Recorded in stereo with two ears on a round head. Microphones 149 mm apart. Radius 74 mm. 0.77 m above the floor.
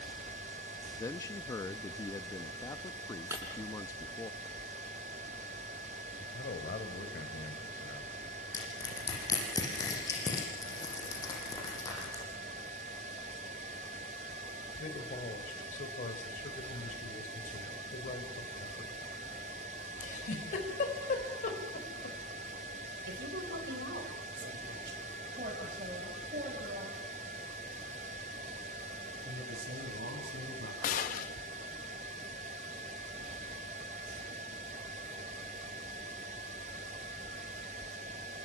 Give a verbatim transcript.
Then she heard that he had been a Catholic priest a few months before. Oh, a lot of work on him now. They've abolished, so far as the circuit industry is concerned, the right of Catholic. If you were looking out, poor girl, poor girl. And at the same long same time.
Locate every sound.
1.0 s a man speaking: 20° left (ahead or behind), 0.7 m
3.3 s breaking glass: 15° right (ahead or behind), 5 m
6.2 s a man speaking: 60° left (ahead or behind), 3.5 m
8.5 s crushing: 20° left (ahead or behind), 8.5 m
14.8 s a man speaking: 50° left (ahead or behind), 3.5 m
20.0 s a giggle: 50° left (ahead or behind), 4.5 m
23.1 s a woman speaking: 70° right (ahead or behind), 4 m
25.4 s a woman speaking: 45° right (ahead or behind), 4.5 m
29.2 s a man speaking: 65° right (ahead or behind), 7 m
30.8 s a gunshot: 50° left (ahead or behind), 0.7 m